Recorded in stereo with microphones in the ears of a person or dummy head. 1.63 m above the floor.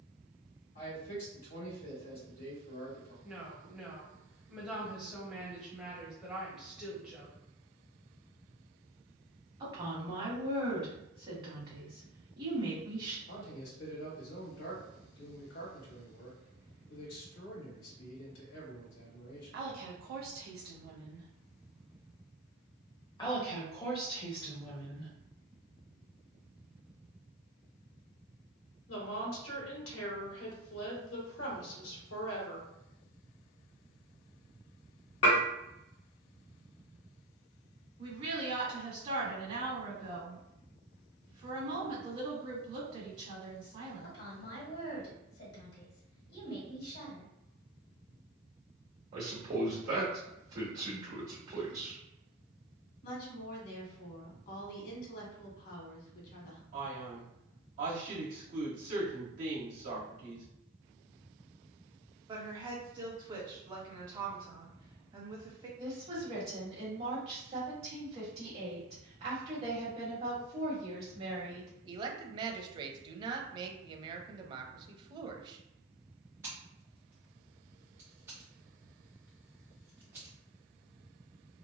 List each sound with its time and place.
0.8 s a man speaking: 55° left (ahead or behind), 1.6 m
3.2 s a woman speaking: centre (ahead or behind), 1.1 m
9.6 s a woman speaking: 30° right (ahead or behind), 1.4 m
13.3 s a man speaking: 70° left (ahead or behind), 1.5 m
19.5 s a woman speaking: 60° right (ahead or behind), 0.7 m
23.2 s a woman speaking: 25° left (ahead or behind), 1.1 m
28.9 s a woman speaking: 85° left, 1.2 m
35.2 s dishes clattering: 35° left (ahead or behind), 0.9 m
38.0 s a woman speaking: 40° right (ahead or behind), 1.6 m
44.0 s a woman speaking: 55° left (ahead or behind), 1.6 m
49.1 s a man speaking: 40° right (ahead or behind), 1.3 m
53.0 s a woman speaking: 55° left (ahead or behind), 1.2 m
56.7 s a man speaking: 55° right (ahead or behind), 1.4 m
62.3 s a woman speaking: 25° right (ahead or behind), 1.0 m
65.8 s a woman speaking: 35° right (ahead or behind), 1.4 m
71.8 s a man speaking: 30° right (ahead or behind), 0.5 m
76.4 s scissors: 10° right (ahead or behind), 0.8 m